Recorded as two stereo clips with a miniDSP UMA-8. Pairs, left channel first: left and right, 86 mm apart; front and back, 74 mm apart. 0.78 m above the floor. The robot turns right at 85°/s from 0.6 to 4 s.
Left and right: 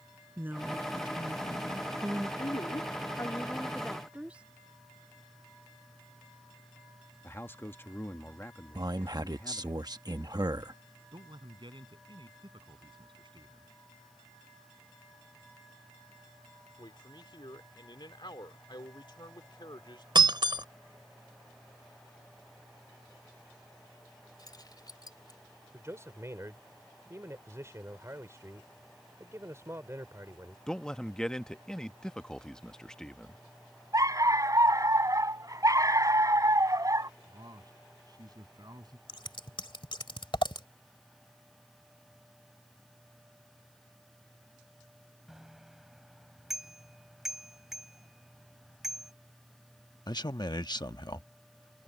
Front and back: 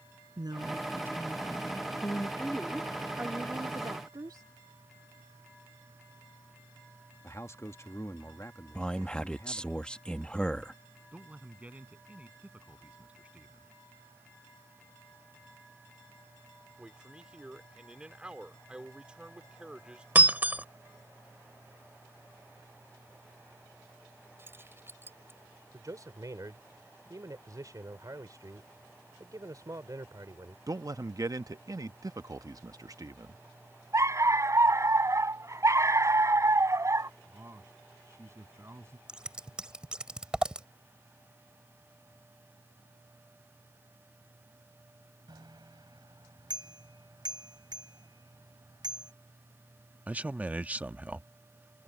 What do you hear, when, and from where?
0.4 s a woman speaking: 160° right; by 2.3 s 15° right
2.4 s a woman speaking: 60° left; by 4.5 s 165° right
7.2 s a man speaking: 35° left
8.8 s a man speaking: 75° right
11.1 s a man speaking: 110° right
16.8 s a man speaking: 105° left
20.1 s breaking glass: 115° right
24.4 s keys jangling: 125° left
25.7 s a man speaking: 145° right
30.7 s a man speaking: 170° left
33.9 s a dog barking: 135° right
37.3 s a man speaking: 130° right
39.1 s scissors: 105° left
45.3 s a bicycle bell: 175° right
50.1 s a man speaking: 115° left